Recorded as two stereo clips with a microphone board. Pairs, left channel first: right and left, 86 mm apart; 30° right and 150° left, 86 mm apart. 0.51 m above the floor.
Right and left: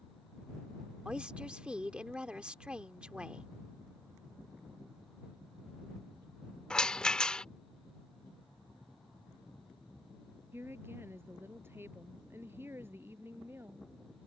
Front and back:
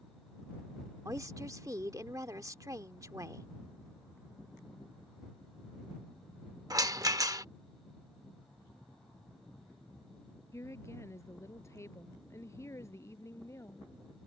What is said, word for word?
Oysters feed in rather a strange way. Here again is the little table, and here is the evening meal.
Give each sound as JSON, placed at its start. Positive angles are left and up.
{"t": 1.1, "sound": "a woman speaking", "azimuth_deg": 165}
{"t": 6.7, "sound": "a rattle", "azimuth_deg": -170}
{"t": 10.5, "sound": "a woman speaking", "azimuth_deg": 25}